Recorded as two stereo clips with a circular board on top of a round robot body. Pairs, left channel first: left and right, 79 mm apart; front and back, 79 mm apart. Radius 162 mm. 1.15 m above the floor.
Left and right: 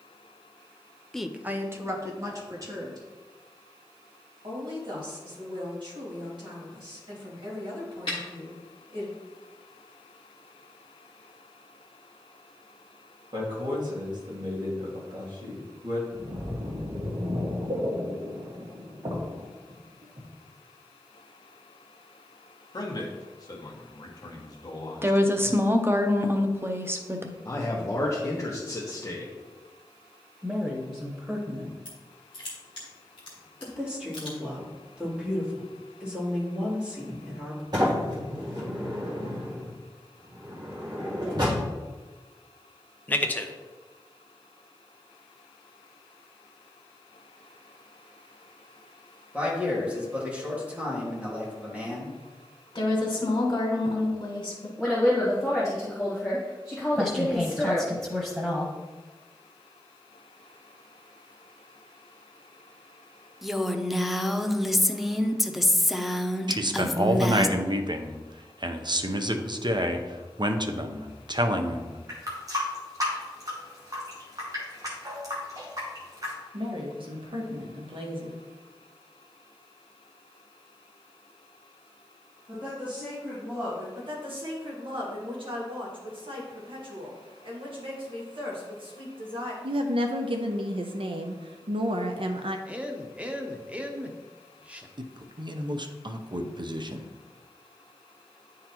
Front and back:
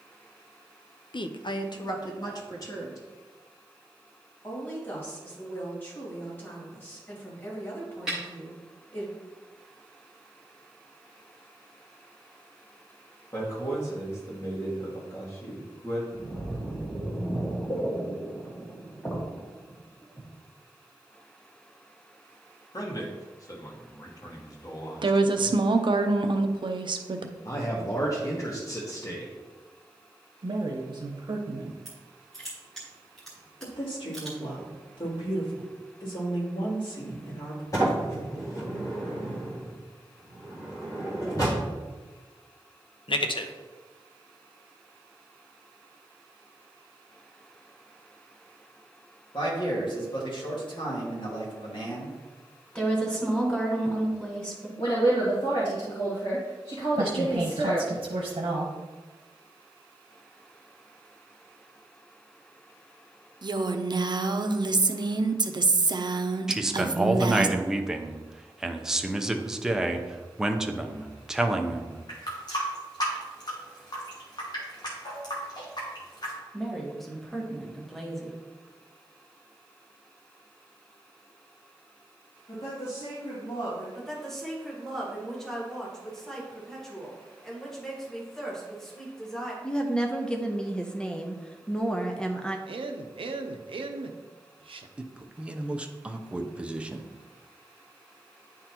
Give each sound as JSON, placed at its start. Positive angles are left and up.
{"t": 1.1, "sound": "a woman speaking", "azimuth_deg": 5, "distance_m": 0.5}
{"t": 4.4, "sound": "a woman speaking", "azimuth_deg": -65, "distance_m": 2.5}
{"t": 8.1, "sound": "a snare drum", "azimuth_deg": 100, "distance_m": 0.5}
{"t": 13.3, "sound": "a man speaking", "azimuth_deg": -60, "distance_m": 1.9}
{"t": 16.1, "sound": "a splash", "azimuth_deg": -75, "distance_m": 1.7}
{"t": 22.7, "sound": "a man speaking", "azimuth_deg": 50, "distance_m": 1.4}
{"t": 25.0, "sound": "a woman speaking", "azimuth_deg": -150, "distance_m": 0.7}
{"t": 27.4, "sound": "a man speaking", "azimuth_deg": 40, "distance_m": 1.1}
{"t": 30.4, "sound": "a woman speaking", "azimuth_deg": -170, "distance_m": 1.0}
{"t": 31.9, "sound": "crushing", "azimuth_deg": 85, "distance_m": 0.8}
{"t": 33.6, "sound": "a woman speaking", "azimuth_deg": -10, "distance_m": 3.0}
{"t": 37.7, "sound": "a sliding door", "azimuth_deg": -50, "distance_m": 1.5}
{"t": 43.1, "sound": "a man speaking", "azimuth_deg": 20, "distance_m": 0.6}
{"t": 49.3, "sound": "a man speaking", "azimuth_deg": -15, "distance_m": 2.0}
{"t": 52.8, "sound": "a woman speaking", "azimuth_deg": 80, "distance_m": 1.8}
{"t": 54.8, "sound": "a woman speaking", "azimuth_deg": 0, "distance_m": 1.6}
{"t": 57.0, "sound": "a woman speaking", "azimuth_deg": -170, "distance_m": 1.0}
{"t": 63.4, "sound": "a woman speaking", "azimuth_deg": -175, "distance_m": 0.7}
{"t": 66.5, "sound": "a man speaking", "azimuth_deg": -95, "distance_m": 0.8}
{"t": 72.1, "sound": "a running tap", "azimuth_deg": -40, "distance_m": 0.8}
{"t": 76.5, "sound": "a woman speaking", "azimuth_deg": -85, "distance_m": 1.3}
{"t": 82.5, "sound": "a woman speaking", "azimuth_deg": -15, "distance_m": 2.5}
{"t": 84.0, "sound": "a woman speaking", "azimuth_deg": -85, "distance_m": 1.7}
{"t": 89.6, "sound": "a woman speaking", "azimuth_deg": -80, "distance_m": 0.5}
{"t": 92.7, "sound": "a man speaking", "azimuth_deg": -165, "distance_m": 0.7}
{"t": 95.0, "sound": "a man speaking", "azimuth_deg": -105, "distance_m": 0.7}